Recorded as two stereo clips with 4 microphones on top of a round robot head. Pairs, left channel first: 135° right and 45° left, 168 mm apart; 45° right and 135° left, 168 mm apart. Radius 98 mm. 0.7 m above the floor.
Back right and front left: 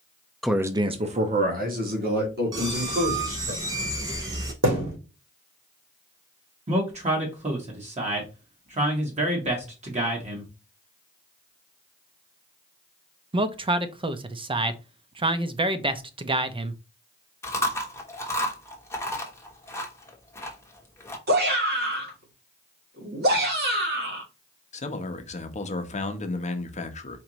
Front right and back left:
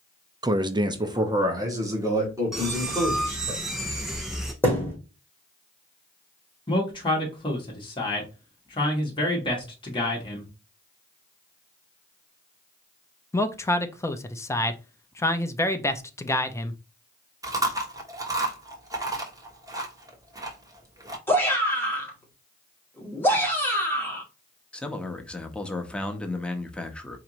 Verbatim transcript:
Chorus dance before her eyes as the gullet opens and closes. Smoke trotted close at his side, trying his very best to guide him. Smoke trotted close at his side, trying his very best to guide him. Similar examples are found in the manufacture of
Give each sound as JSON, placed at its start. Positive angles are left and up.
{"t": 0.4, "sound": "a man speaking", "azimuth_deg": 140, "distance_m": 0.6}
{"t": 2.5, "sound": "a squeak", "azimuth_deg": 50, "distance_m": 0.6}
{"t": 4.6, "sound": "a thud", "azimuth_deg": 35, "distance_m": 3.0}
{"t": 6.7, "sound": "a man speaking", "azimuth_deg": 10, "distance_m": 1.4}
{"t": 13.3, "sound": "a man speaking", "azimuth_deg": 15, "distance_m": 0.6}
{"t": 17.4, "sound": "chewing", "azimuth_deg": 175, "distance_m": 1.2}
{"t": 21.3, "sound": "a shout", "azimuth_deg": 35, "distance_m": 2.0}
{"t": 24.7, "sound": "a man speaking", "azimuth_deg": -125, "distance_m": 0.8}